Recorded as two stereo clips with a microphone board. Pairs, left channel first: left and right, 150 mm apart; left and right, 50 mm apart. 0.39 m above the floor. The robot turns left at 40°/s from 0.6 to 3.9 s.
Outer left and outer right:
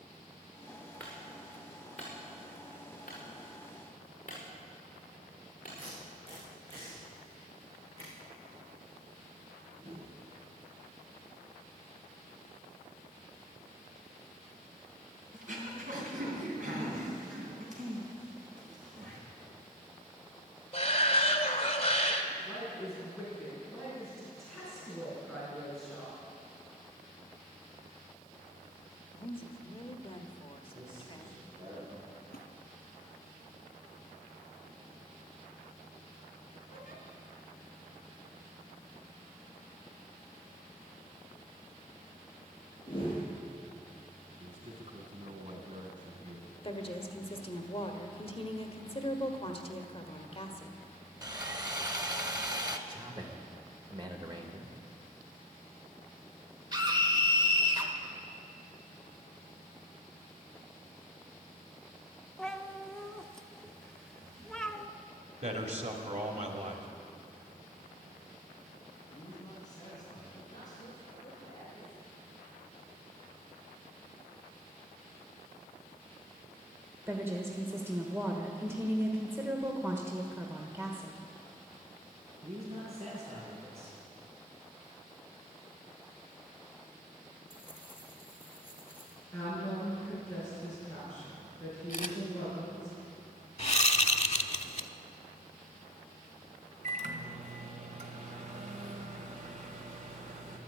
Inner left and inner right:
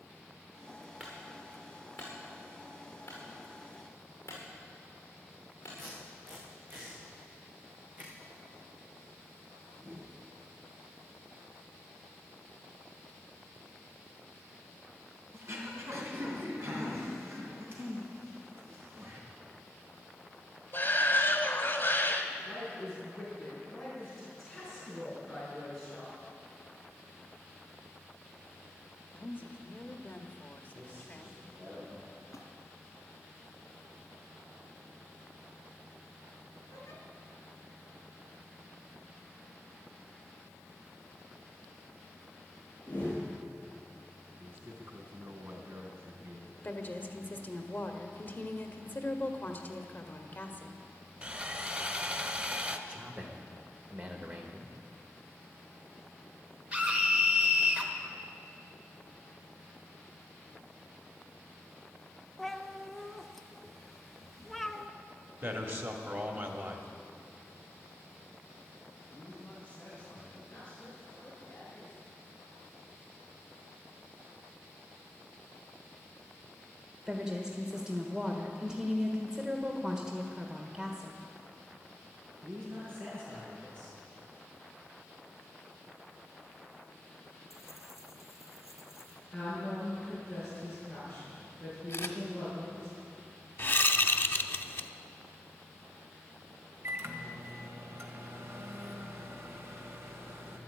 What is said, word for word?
Beverages consisting of water containing a considerable quantity of carbonic acid. Chopping, man of the rain. Better suffer all my life. Beverages consisting of water containing a considerable quantity of carbonic acid. Please not satisfied with this. How long confessed his passion that he was in love with his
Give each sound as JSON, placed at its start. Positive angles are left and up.
{"t": 1.0, "sound": "a clunk", "side_deg": 10, "distance_m": 5.5}
{"t": 5.8, "sound": "tape being pulled", "side_deg": -40, "distance_m": 5.0}
{"t": 9.8, "sound": "a whoosh", "side_deg": -45, "distance_m": 2.0}
{"t": 15.3, "sound": "throat clearing", "side_deg": -65, "distance_m": 3.5}
{"t": 20.7, "sound": "a shout", "side_deg": 45, "distance_m": 1.2}
{"t": 22.5, "sound": "a woman speaking", "side_deg": 0, "distance_m": 4.0}
{"t": 29.1, "sound": "a woman speaking", "side_deg": 35, "distance_m": 1.1}
{"t": 30.7, "sound": "a man speaking", "side_deg": -35, "distance_m": 8.0}
{"t": 32.3, "sound": "a splash", "side_deg": 85, "distance_m": 2.0}
{"t": 36.7, "sound": "a giggle", "side_deg": 75, "distance_m": 3.0}
{"t": 42.8, "sound": "a whoosh", "side_deg": 35, "distance_m": 6.0}
{"t": 44.4, "sound": "a man speaking", "side_deg": -55, "distance_m": 3.5}
{"t": 46.6, "sound": "a woman speaking", "side_deg": 40, "distance_m": 1.2}
{"t": 51.2, "sound": "sawing", "side_deg": -30, "distance_m": 1.2}
{"t": 52.9, "sound": "a man speaking", "side_deg": -30, "distance_m": 1.4}
{"t": 56.7, "sound": "a scream", "side_deg": -30, "distance_m": 1.7}
{"t": 62.4, "sound": "a cat meowing", "side_deg": 5, "distance_m": 0.7}
{"t": 65.4, "sound": "a man speaking", "side_deg": -50, "distance_m": 1.9}
{"t": 69.1, "sound": "a man speaking", "side_deg": 30, "distance_m": 3.5}
{"t": 70.5, "sound": "a woman speaking", "side_deg": 35, "distance_m": 6.5}
{"t": 77.1, "sound": "a woman speaking", "side_deg": -15, "distance_m": 1.4}
{"t": 82.4, "sound": "a man speaking", "side_deg": -45, "distance_m": 8.0}
{"t": 87.5, "sound": "keys jangling", "side_deg": 75, "distance_m": 3.0}
{"t": 89.3, "sound": "a woman speaking", "side_deg": 15, "distance_m": 5.5}
{"t": 91.9, "sound": "a camera shutter", "side_deg": 65, "distance_m": 1.0}
{"t": 93.6, "sound": "a whoosh", "side_deg": 50, "distance_m": 0.7}
{"t": 96.8, "sound": "a microwave", "side_deg": -60, "distance_m": 1.6}